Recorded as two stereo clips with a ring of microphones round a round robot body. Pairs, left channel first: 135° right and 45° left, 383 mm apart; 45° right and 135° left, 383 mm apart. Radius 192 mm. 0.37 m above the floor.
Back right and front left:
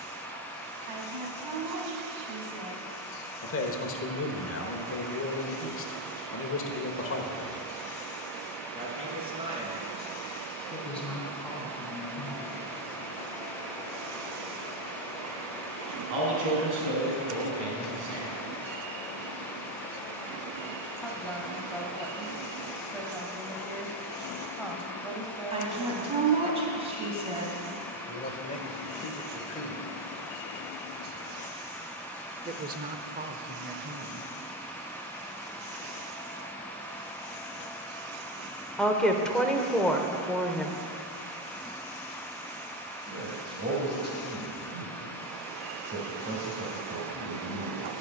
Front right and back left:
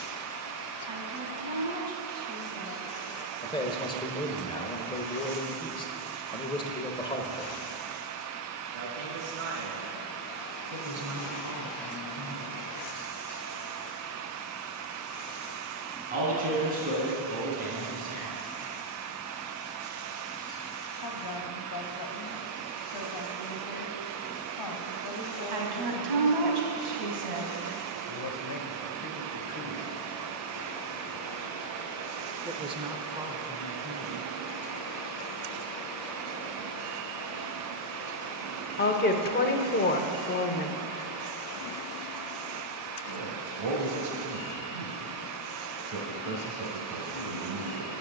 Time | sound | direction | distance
0.9 | a woman speaking | 60° left | 2.5 m
3.4 | a man speaking | 115° right | 1.3 m
8.7 | a man speaking | 120° left | 3.5 m
10.7 | a woman speaking | 140° left | 3.5 m
16.1 | a man speaking | 65° left | 4 m
21.0 | a woman speaking | 45° right | 2.0 m
25.5 | a woman speaking | 120° left | 3 m
28.1 | a man speaking | 70° right | 1.6 m
32.5 | a woman speaking | 75° left | 0.8 m
38.8 | a woman speaking | 50° right | 1.0 m
43.1 | a man speaking | 105° left | 2 m